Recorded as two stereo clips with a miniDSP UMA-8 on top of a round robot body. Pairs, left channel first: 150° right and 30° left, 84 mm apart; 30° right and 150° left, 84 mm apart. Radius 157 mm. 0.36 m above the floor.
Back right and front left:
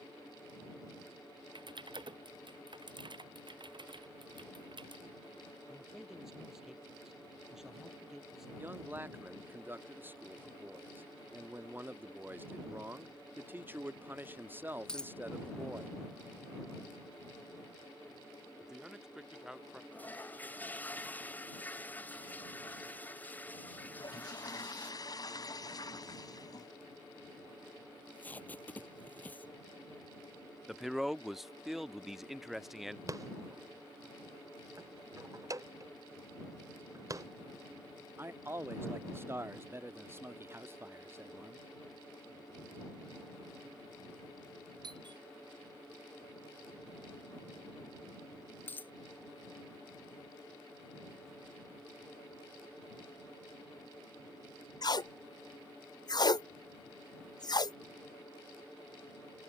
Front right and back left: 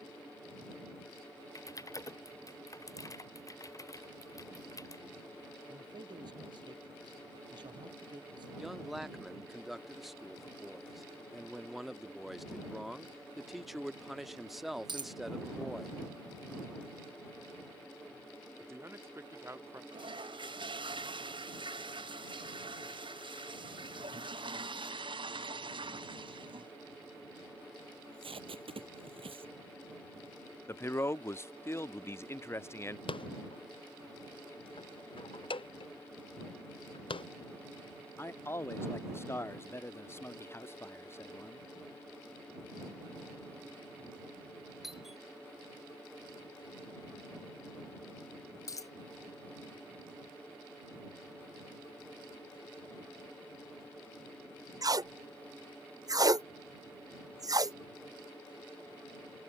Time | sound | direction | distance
1.6 | typing on a keyboard | 15° left | ?
5.7 | a man speaking | 115° left | ?
8.6 | a man speaking | 65° left | ?
14.9 | a dropped coin | 130° left | ?
18.6 | a man speaking | 110° left | ?
19.9 | a toilet flushing | 140° left | ?
23.9 | a toilet flushing | 170° left | ?
28.0 | tape being pulled | 140° left | ?
30.7 | a man speaking | 55° right | ?
33.1 | a rattle | 20° right | ?
38.2 | a man speaking | straight ahead | ?
44.8 | a doorbell | 65° left | ?
48.7 | a dropped coin | 80° right | ?
54.8 | tape being pulled | 175° right | ?